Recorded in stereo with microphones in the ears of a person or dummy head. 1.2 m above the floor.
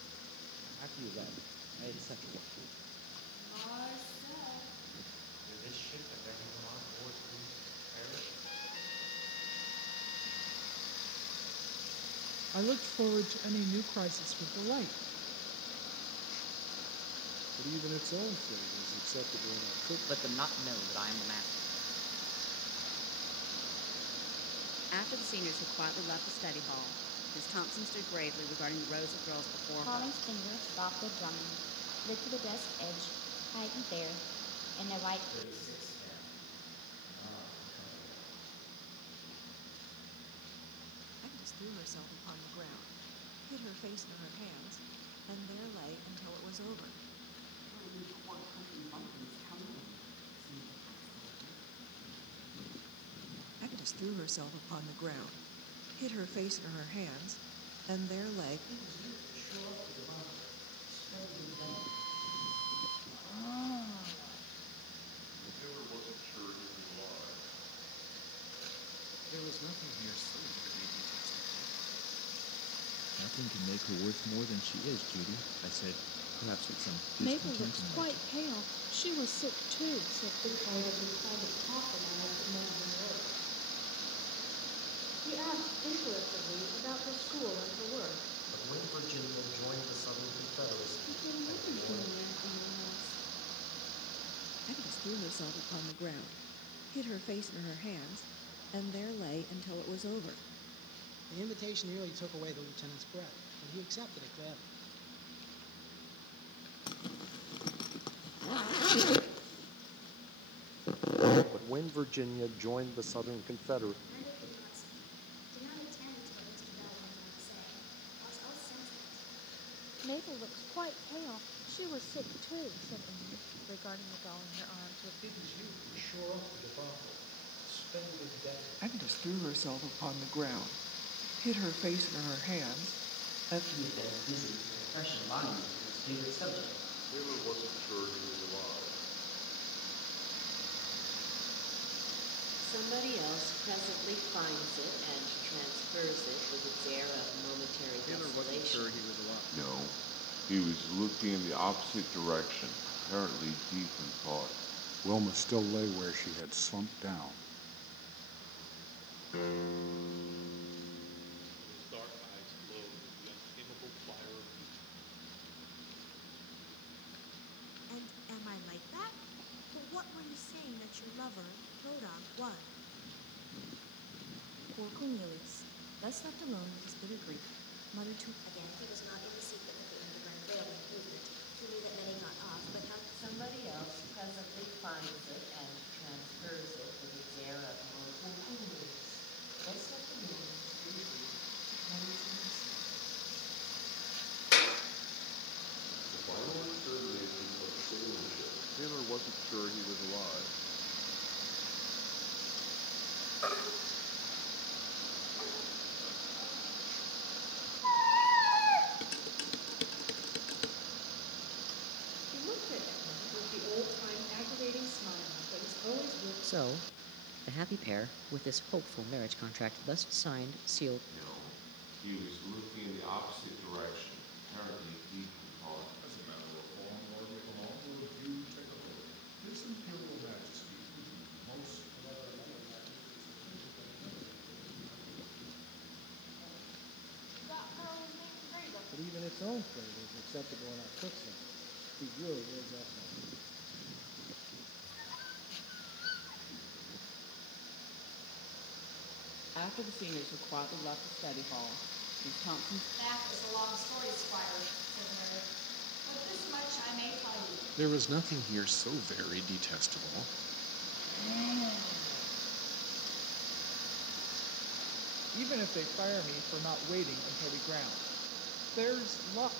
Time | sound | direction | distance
0.8 | a man speaking | 40° right (ahead or behind) | 1.1 m
3.3 | a woman speaking | 65° left (ahead or behind) | 3 m
5.5 | a man speaking | 45° right (ahead or behind) | 6 m
8.4 | a trumpet | 35° left (ahead or behind) | 1.9 m
12.5 | a woman speaking | 65° right (ahead or behind) | 0.6 m
17.6 | a man speaking | 40° right (ahead or behind) | 0.9 m
20.1 | a man speaking | 10° right (ahead or behind) | 1.4 m
24.9 | a woman speaking | 45° left (ahead or behind) | 0.8 m
29.9 | a woman speaking | 30° left (ahead or behind) | 1.6 m
35.3 | a man speaking | 55° left (ahead or behind) | 7.5 m
41.2 | a woman speaking | 80° right | 1.1 m
47.7 | a woman speaking | 15° right (ahead or behind) | 8.5 m
53.6 | a woman speaking | 65° right (ahead or behind) | 0.9 m
58.7 | a man speaking | 80° right | 8.5 m
61.5 | a violin | 45° right (ahead or behind) | 0.9 m
63.1 | a blender | 20° left (ahead or behind) | 1.6 m
65.6 | a man speaking | 45° right (ahead or behind) | 7 m
69.3 | a man speaking | 55° left (ahead or behind) | 1.5 m
73.2 | a man speaking | 65° left (ahead or behind) | 0.5 m
77.2 | a woman speaking | 20° left (ahead or behind) | 0.6 m
80.4 | a woman speaking | 30° right (ahead or behind) | 4 m
85.2 | a woman speaking | centre (ahead or behind) | 3 m
88.5 | a man speaking | 75° left (ahead or behind) | 4.5 m
91.1 | a woman speaking | 60° left (ahead or behind) | 2 m
94.7 | a woman speaking | 35° left (ahead or behind) | 0.6 m
101.3 | a man speaking | 25° right (ahead or behind) | 1.3 m
106.9 | a zipper | 20° left (ahead or behind) | 0.9 m
111.5 | a man speaking | 15° right (ahead or behind) | 0.5 m
114.0 | a woman speaking | 60° left (ahead or behind) | 5.5 m
120.0 | a woman speaking | 20° left (ahead or behind) | 0.6 m
125.2 | a man speaking | 45° right (ahead or behind) | 4.5 m
128.8 | a woman speaking | 15° right (ahead or behind) | 1.4 m
133.7 | a man speaking | 30° left (ahead or behind) | 10 m
137.1 | a man speaking | 30° left (ahead or behind) | 4 m
142.6 | a woman speaking | 45° right (ahead or behind) | 3 m
148.0 | a man speaking | 55° left (ahead or behind) | 1.1 m
149.5 | a man speaking | centre (ahead or behind) | 1.4 m
155.0 | a man speaking | 15° right (ahead or behind) | 0.6 m
159.3 | a guitar | 55° left (ahead or behind) | 4 m
161.6 | a man speaking | 35° right (ahead or behind) | 3.5 m
167.9 | a woman speaking | 65° left (ahead or behind) | 1.2 m
174.8 | a woman speaking | 55° right (ahead or behind) | 1.3 m
178.4 | a woman speaking | 90° left | 4 m
183.1 | a woman speaking | 5° left (ahead or behind) | 6 m
188.2 | a woman speaking | 25° left (ahead or behind) | 7.5 m
194.5 | a clap | 60° left (ahead or behind) | 4 m
196.1 | a man speaking | 55° left (ahead or behind) | 4.5 m
198.8 | a man speaking | 20° left (ahead or behind) | 1.1 m
203.4 | a baby crying | 5° left (ahead or behind) | 5.5 m
209.0 | dishes clattering | 60° left (ahead or behind) | 0.8 m
212.3 | a woman speaking | 40° right (ahead or behind) | 4.5 m
216.4 | a man speaking | 65° right (ahead or behind) | 0.6 m
221.1 | a man speaking | 25° right (ahead or behind) | 8.5 m
226.0 | a man speaking | 55° right (ahead or behind) | 6 m
231.9 | a man speaking | 25° left (ahead or behind) | 7.5 m
237.3 | a woman speaking | 25° left (ahead or behind) | 4.5 m
238.9 | a man speaking | 5° left (ahead or behind) | 1.5 m
244.8 | a squeak | 60° left (ahead or behind) | 1.2 m
249.6 | a woman speaking | 30° left (ahead or behind) | 1.2 m
253.0 | a woman speaking | 75° right (ahead or behind) | 8 m
257.8 | a man speaking | 45° right (ahead or behind) | 0.8 m
260.9 | a blender | 45° left (ahead or behind) | 3 m
265.3 | a woman speaking | 45° right (ahead or behind) | 0.8 m